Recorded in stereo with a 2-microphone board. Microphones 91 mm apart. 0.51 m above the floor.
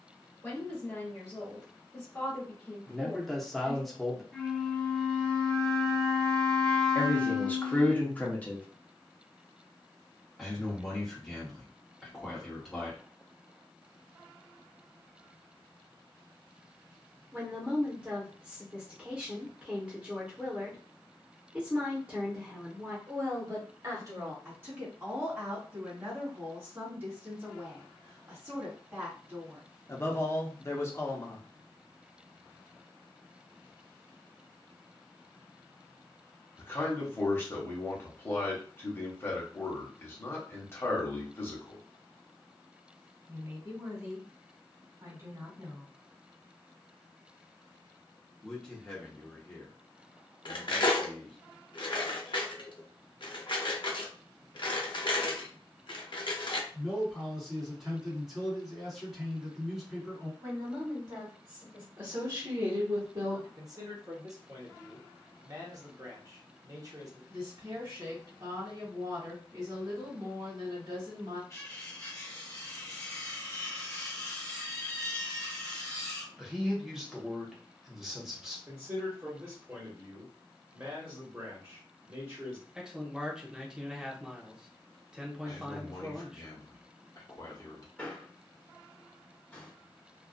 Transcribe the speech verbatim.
When he was nine years old, his father became poor. Never does silence hold. Everything was crude and primitive. I have no money for gambling, I quietly replied. When the moment of sophistication came to George Willard, his mind turned to Helen White. Well, but after all, I took it all out through another hole some distance away, a sort of back door. Above all, there was Alma. The kind of force that we want applied to the emphatic word is not entirely physical. You may be worthy, I do not know. Would to heaven you were here. No policy is attempted until it is ascertained that the newspaper... When the moment of... Associated with Bill... Considered from his point of view, man is the branch, nature is the... This pear-shaped body of water is a little more than a dozen miles... But he had used the word in the sense of... Considered from this point of view, man is the branch, nature is... Excellent march of nineteen and a half miles. ten point five before lunch. I quietly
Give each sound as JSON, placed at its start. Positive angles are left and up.
{"t": 0.4, "sound": "a woman speaking", "side_deg": 25, "distance_m": 1.3}
{"t": 2.9, "sound": "a man speaking", "side_deg": 0, "distance_m": 0.7}
{"t": 4.3, "sound": "a flute", "side_deg": 5, "distance_m": 1.8}
{"t": 7.0, "sound": "a man speaking", "side_deg": 15, "distance_m": 0.7}
{"t": 10.4, "sound": "a man speaking", "side_deg": 0, "distance_m": 1.2}
{"t": 17.3, "sound": "a woman speaking", "side_deg": -15, "distance_m": 0.8}
{"t": 23.1, "sound": "a woman speaking", "side_deg": -40, "distance_m": 1.1}
{"t": 24.4, "sound": "a woman speaking", "side_deg": -20, "distance_m": 1.3}
{"t": 29.9, "sound": "a man speaking", "side_deg": 30, "distance_m": 0.7}
{"t": 36.6, "sound": "a man speaking", "side_deg": 25, "distance_m": 0.9}
{"t": 43.3, "sound": "a woman speaking", "side_deg": -40, "distance_m": 1.5}
{"t": 48.4, "sound": "a man speaking", "side_deg": 5, "distance_m": 0.7}
{"t": 50.5, "sound": "cutlery clinking", "side_deg": 60, "distance_m": 0.6}
{"t": 56.7, "sound": "a man speaking", "side_deg": -5, "distance_m": 1.7}
{"t": 60.4, "sound": "a woman speaking", "side_deg": -35, "distance_m": 1.9}
{"t": 62.0, "sound": "a woman speaking", "side_deg": -40, "distance_m": 1.3}
{"t": 63.6, "sound": "a man speaking", "side_deg": -40, "distance_m": 0.9}
{"t": 67.3, "sound": "a woman speaking", "side_deg": -45, "distance_m": 1.8}
{"t": 71.5, "sound": "cutlery clinking", "side_deg": 30, "distance_m": 1.4}
{"t": 76.4, "sound": "a man speaking", "side_deg": -5, "distance_m": 0.9}
{"t": 78.7, "sound": "a man speaking", "side_deg": -35, "distance_m": 1.1}
{"t": 82.8, "sound": "a man speaking", "side_deg": -10, "distance_m": 0.8}
{"t": 85.5, "sound": "a man speaking", "side_deg": 40, "distance_m": 0.9}
{"t": 88.0, "sound": "a man speaking", "side_deg": 15, "distance_m": 1.5}